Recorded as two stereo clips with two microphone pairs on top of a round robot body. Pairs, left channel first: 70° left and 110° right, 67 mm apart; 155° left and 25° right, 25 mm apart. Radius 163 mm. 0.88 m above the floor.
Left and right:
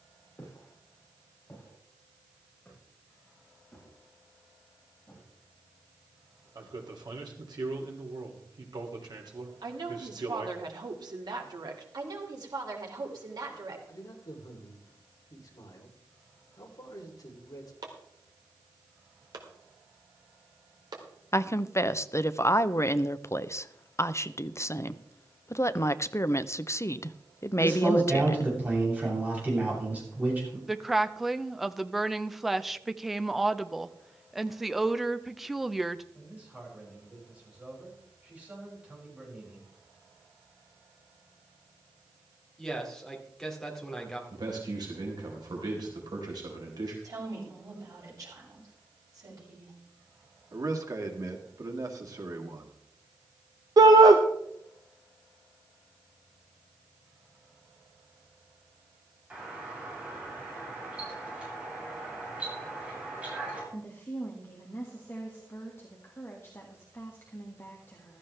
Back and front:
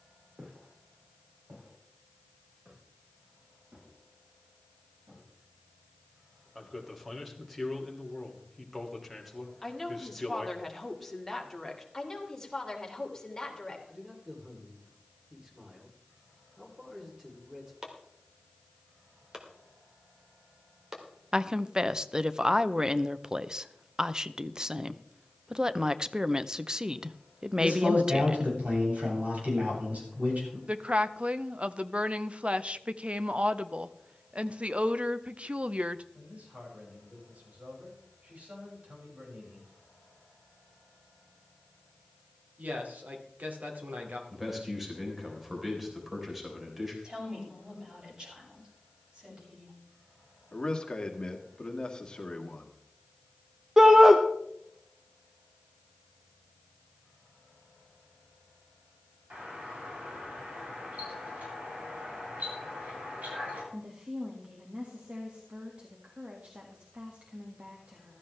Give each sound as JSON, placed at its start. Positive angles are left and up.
{"t": 0.4, "sound": "footsteps", "azimuth_deg": 10, "distance_m": 4.5}
{"t": 6.5, "sound": "a man speaking", "azimuth_deg": -115, "distance_m": 3.0}
{"t": 9.6, "sound": "a woman speaking", "azimuth_deg": -120, "distance_m": 2.0}
{"t": 11.9, "sound": "a woman speaking", "azimuth_deg": -135, "distance_m": 3.0}
{"t": 13.9, "sound": "a man speaking", "azimuth_deg": 40, "distance_m": 3.0}
{"t": 17.8, "sound": "chopping", "azimuth_deg": -90, "distance_m": 2.0}
{"t": 21.3, "sound": "a woman speaking", "azimuth_deg": 35, "distance_m": 0.7}
{"t": 27.6, "sound": "a man speaking", "azimuth_deg": -45, "distance_m": 8.0}
{"t": 30.7, "sound": "a woman speaking", "azimuth_deg": -25, "distance_m": 0.9}
{"t": 36.1, "sound": "a man speaking", "azimuth_deg": -40, "distance_m": 6.0}
{"t": 42.6, "sound": "a man speaking", "azimuth_deg": -15, "distance_m": 2.5}
{"t": 44.3, "sound": "a man speaking", "azimuth_deg": -105, "distance_m": 4.0}
{"t": 47.0, "sound": "a woman speaking", "azimuth_deg": -80, "distance_m": 7.5}
{"t": 50.5, "sound": "a man speaking", "azimuth_deg": -145, "distance_m": 2.0}
{"t": 53.8, "sound": "a shout", "azimuth_deg": -90, "distance_m": 1.0}
{"t": 59.3, "sound": "a doorbell", "azimuth_deg": -40, "distance_m": 8.0}
{"t": 63.7, "sound": "a woman speaking", "azimuth_deg": 10, "distance_m": 1.8}